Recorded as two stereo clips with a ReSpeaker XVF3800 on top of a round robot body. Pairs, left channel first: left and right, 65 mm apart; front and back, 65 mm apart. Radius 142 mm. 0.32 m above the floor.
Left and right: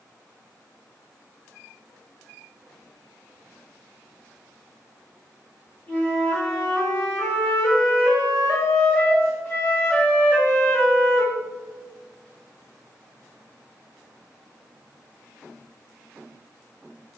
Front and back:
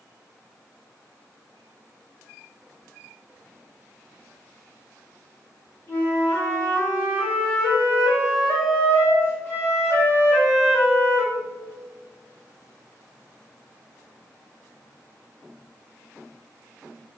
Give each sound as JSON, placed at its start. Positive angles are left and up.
{"t": 5.9, "sound": "a flute", "azimuth_deg": 40, "distance_m": 1.7}